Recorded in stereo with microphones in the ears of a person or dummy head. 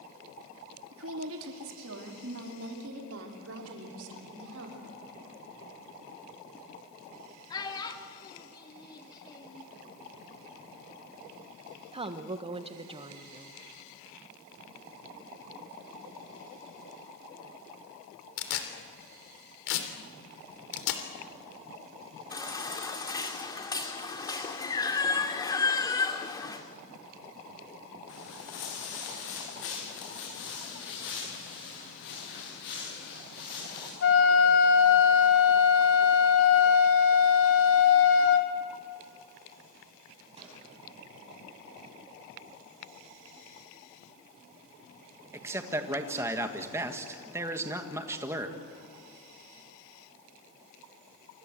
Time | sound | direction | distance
0.9 | a woman speaking | 75° right (ahead or behind) | 3 m
7.5 | a child speaking | 25° left (ahead or behind) | 3 m
11.9 | a woman speaking | 30° right (ahead or behind) | 1.5 m
18.4 | tearing paper | 75° left (ahead or behind) | 3 m
22.3 | a baby crying | 20° left (ahead or behind) | 2.5 m
28.1 | footsteps | 75° left (ahead or behind) | 6 m
34.0 | a flute | 70° left (ahead or behind) | 2 m
40.4 | a microwave | 35° right (ahead or behind) | 7.5 m
45.3 | a man speaking | 15° right (ahead or behind) | 1.7 m